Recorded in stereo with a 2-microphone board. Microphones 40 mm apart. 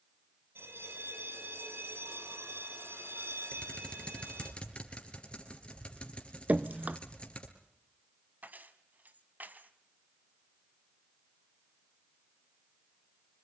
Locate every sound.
0.6 s a bell: 80° right, 2.5 m
3.5 s typing on a keyboard: 25° left (ahead or behind), 2.5 m
6.5 s dripping: 40° right (ahead or behind), 0.7 m
8.4 s keys jangling: 50° right (ahead or behind), 1.2 m